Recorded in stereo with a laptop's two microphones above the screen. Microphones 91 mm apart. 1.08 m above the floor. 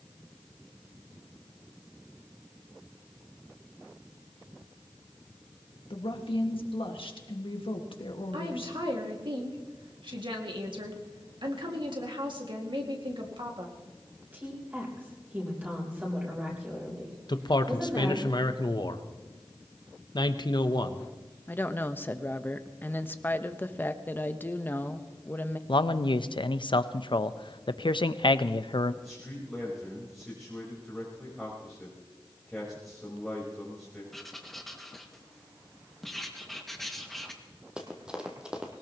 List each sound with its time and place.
5.9 s a woman speaking: 70° left (ahead or behind), 1.7 m
8.3 s a woman speaking: 60° right (ahead or behind), 2 m
14.3 s a woman speaking: 20° right (ahead or behind), 3.5 m
17.3 s a man speaking: 50° left (ahead or behind), 0.8 m
21.5 s a woman speaking: 20° left (ahead or behind), 1.0 m
25.7 s a man speaking: 60° left (ahead or behind), 0.7 m
29.0 s a man speaking: 5° left (ahead or behind), 4.5 m
34.1 s writing: 5° left (ahead or behind), 1.8 m
37.8 s running footsteps: 10° right (ahead or behind), 1.5 m